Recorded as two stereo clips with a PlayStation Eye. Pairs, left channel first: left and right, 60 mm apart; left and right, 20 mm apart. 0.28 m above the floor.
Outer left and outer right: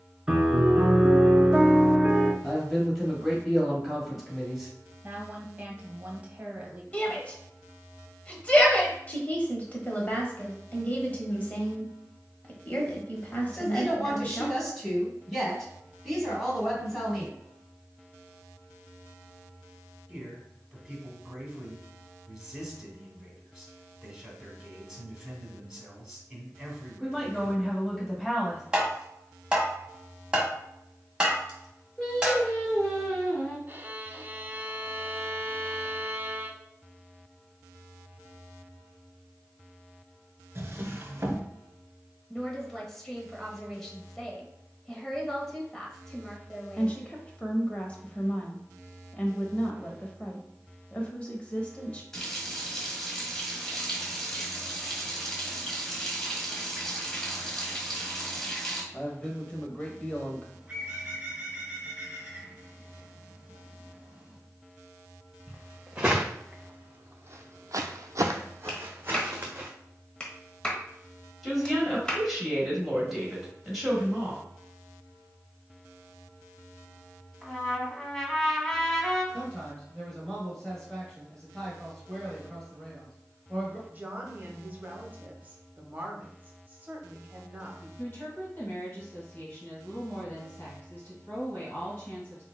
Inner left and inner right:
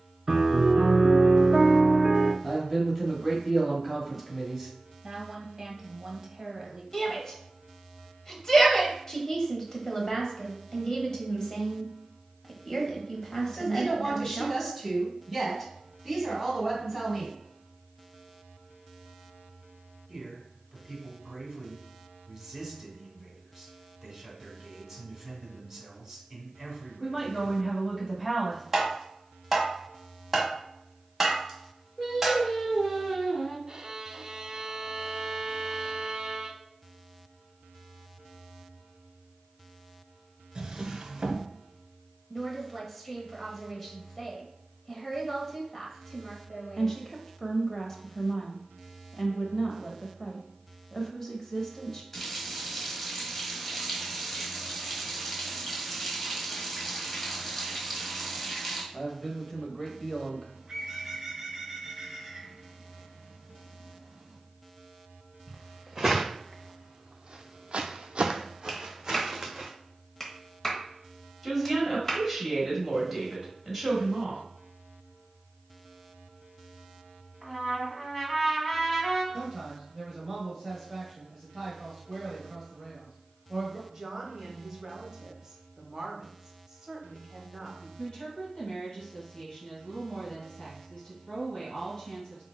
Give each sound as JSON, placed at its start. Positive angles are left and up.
{"t": 0.3, "sound": "a piano", "side_deg": -15, "distance_m": 0.9}
{"t": 2.4, "sound": "a man speaking", "side_deg": 0, "distance_m": 1.8}
{"t": 5.0, "sound": "a woman speaking", "side_deg": -25, "distance_m": 1.3}
{"t": 6.9, "sound": "a shout", "side_deg": 20, "distance_m": 1.0}
{"t": 9.1, "sound": "a woman speaking", "side_deg": 25, "distance_m": 1.2}
{"t": 13.5, "sound": "a woman speaking", "side_deg": 5, "distance_m": 1.9}
{"t": 20.1, "sound": "a man speaking", "side_deg": -10, "distance_m": 1.7}
{"t": 27.0, "sound": "a woman speaking", "side_deg": 0, "distance_m": 1.8}
{"t": 28.7, "sound": "tapping", "side_deg": -15, "distance_m": 1.2}
{"t": 32.0, "sound": "singing", "side_deg": 0, "distance_m": 2.5}
{"t": 33.7, "sound": "a violin", "side_deg": -35, "distance_m": 0.5}
{"t": 40.5, "sound": "a drawer", "side_deg": -40, "distance_m": 0.9}
{"t": 42.3, "sound": "a woman speaking", "side_deg": 5, "distance_m": 1.1}
{"t": 46.8, "sound": "a woman speaking", "side_deg": 20, "distance_m": 0.9}
{"t": 52.1, "sound": "a running tap", "side_deg": 10, "distance_m": 1.2}
{"t": 58.9, "sound": "a man speaking", "side_deg": 20, "distance_m": 0.9}
{"t": 60.5, "sound": "a bird", "side_deg": -20, "distance_m": 1.5}
{"t": 65.5, "sound": "footsteps", "side_deg": -10, "distance_m": 1.7}
{"t": 68.7, "sound": "a clap", "side_deg": 15, "distance_m": 1.2}
{"t": 71.4, "sound": "a woman speaking", "side_deg": -5, "distance_m": 1.8}
{"t": 77.4, "sound": "a trumpet", "side_deg": 10, "distance_m": 0.9}
{"t": 79.3, "sound": "a man speaking", "side_deg": 10, "distance_m": 1.2}
{"t": 83.9, "sound": "a woman speaking", "side_deg": -30, "distance_m": 1.1}
{"t": 88.0, "sound": "a woman speaking", "side_deg": 30, "distance_m": 1.8}